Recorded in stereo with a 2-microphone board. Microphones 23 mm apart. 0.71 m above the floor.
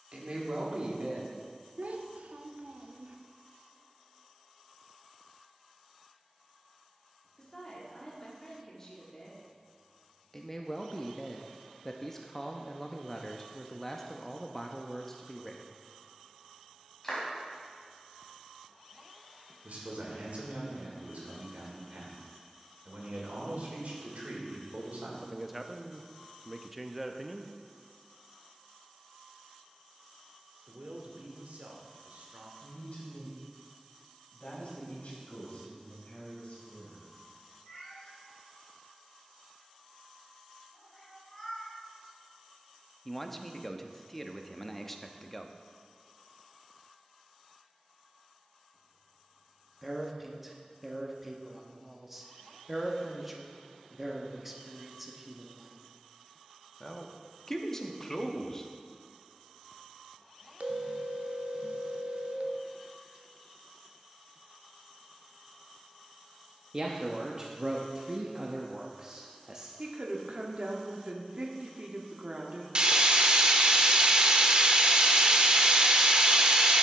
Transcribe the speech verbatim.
It may well be then. Let's hop in. Besides, I and my friend can shoot a bit. It may well be then that these calm and loving letters were the last of all the Bible words to be written. This was a handsome young man who was coming down the path. And when he had almost reached the tree, he pulled aside. Something has happened to make you change that opinion? The will to be himself is strong. Me to me. That is the ancient ghost in the perilous mirror. He wants me to go to the theater with him, and I expect to go. Bare of paint, bare of paper on the walls, bare of furniture, bare of experience of human life. Now, give me some clothes. He afterwards wrote three other works. As he could have come down within fifty feet of the ground and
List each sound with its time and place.
0.1 s a man speaking: 45° right (ahead or behind), 1.8 m
1.8 s a child speaking: 60° right (ahead or behind), 0.9 m
7.4 s a woman speaking: 25° left (ahead or behind), 1.7 m
10.3 s a man speaking: 15° left (ahead or behind), 0.5 m
17.0 s a clap: 10° left (ahead or behind), 3.5 m
19.6 s a man speaking: 75° right (ahead or behind), 2.5 m
25.2 s a man speaking: centre (ahead or behind), 0.6 m
30.7 s a man speaking: 75° right (ahead or behind), 1.7 m
32.6 s a man speaking: 60° left (ahead or behind), 3.5 m
37.7 s a cat meowing: 25° left (ahead or behind), 3.5 m
43.0 s a man speaking: 10° left (ahead or behind), 0.7 m
49.8 s a man speaking: 5° right (ahead or behind), 1.1 m
56.8 s a man speaking: 20° left (ahead or behind), 0.9 m
60.6 s a phone ringing: 65° right (ahead or behind), 1.0 m
66.7 s a man speaking: 25° right (ahead or behind), 0.8 m
69.8 s a woman speaking: 50° right (ahead or behind), 1.3 m
72.8 s frying: 40° right (ahead or behind), 1.0 m